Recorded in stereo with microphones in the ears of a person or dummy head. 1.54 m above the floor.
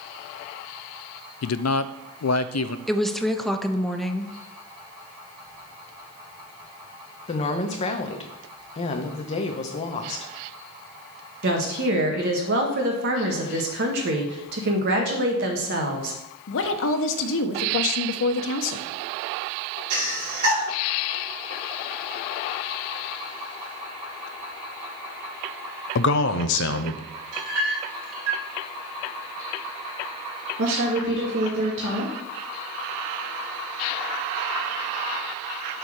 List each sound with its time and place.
1.4 s a man speaking: 70° left (ahead or behind), 0.5 m
2.9 s a woman speaking: centre (ahead or behind), 0.7 m
7.3 s a woman speaking: 30° left (ahead or behind), 1.1 m
11.4 s a woman speaking: 60° right (ahead or behind), 1.7 m
16.5 s a woman speaking: 75° left (ahead or behind), 1.1 m
19.9 s breathing: 50° right (ahead or behind), 3.5 m
25.9 s a man speaking: 60° left (ahead or behind), 0.6 m
27.3 s a clink: 85° right, 4.5 m
30.6 s a woman speaking: 70° right (ahead or behind), 1.9 m